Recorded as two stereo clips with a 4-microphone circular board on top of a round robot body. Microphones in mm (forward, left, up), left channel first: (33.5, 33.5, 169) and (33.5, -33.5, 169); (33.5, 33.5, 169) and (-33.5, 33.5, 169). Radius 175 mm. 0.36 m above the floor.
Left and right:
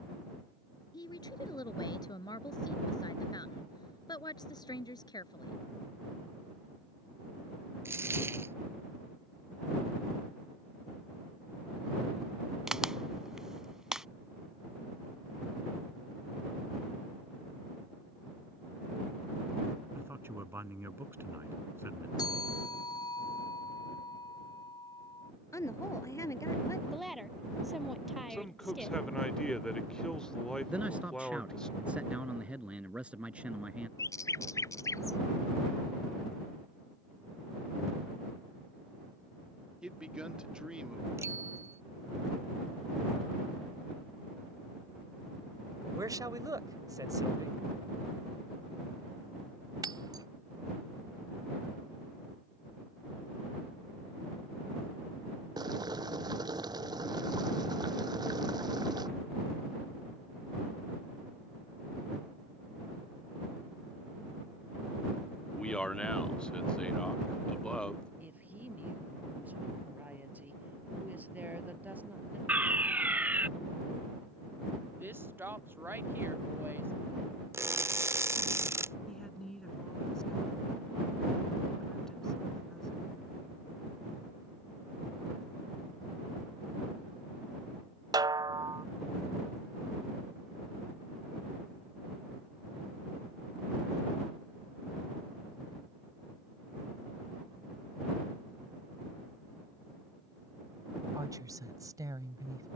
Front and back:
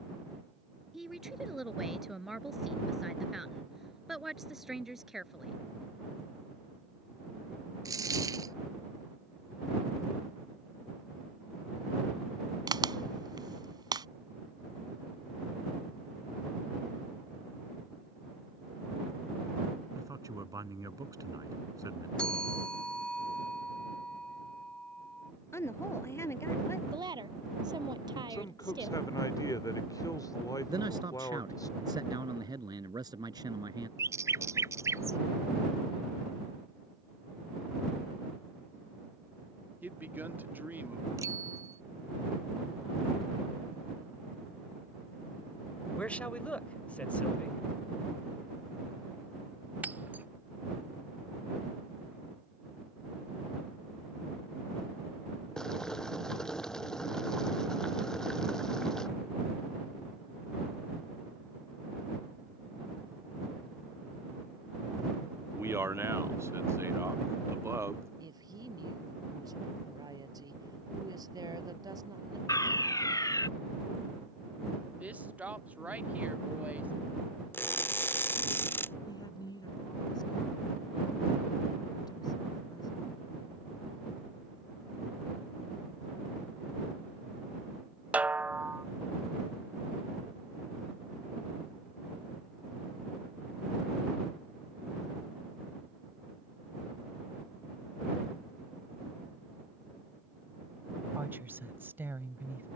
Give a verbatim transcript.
He retreated a little way to a marble seat beside the fountain, but watched the strangers carefully. I thought you were binding your books tonight, said Mittens. On the whole, I haven't got much. The latter, somewhat tired. Some cooks stiff. have an idea that it kills the life then of I stopped flower. Shouting, sat down on the headland, and rested my chin on my hand. He'd begun to dream of. Where shall we look? Said Sylvie. We are now, said Zadok, above. If he means variety, who is there that does not live? This stops right here, boys. He had need of all his Archer sat staring beneath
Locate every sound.
0.9 s a woman speaking: 95° left
7.8 s a dropped coin: 145° right
12.7 s a crack: 170° right
19.9 s a man speaking: 145° right
22.2 s a bell: 75° left
25.5 s a woman speaking: 50° left
26.9 s a woman speaking: straight behind
28.3 s a man speaking: 10° left
30.7 s a man speaking: 165° right
34.0 s a bird: 130° left
39.8 s a man speaking: 155° right
41.2 s a bicycle bell: 140° right
46.0 s a man speaking: 70° right
49.8 s breaking glass: 115° right
55.6 s boiling: 85° right
65.5 s a man speaking: 160° left
68.2 s a woman speaking: 155° right
72.5 s a fire alarm: 25° right
75.0 s a woman speaking: 125° right
77.5 s crushing: 50° right
79.1 s a woman speaking: 10° left
88.1 s a snare drum: 110° right
101.2 s a woman speaking: 120° right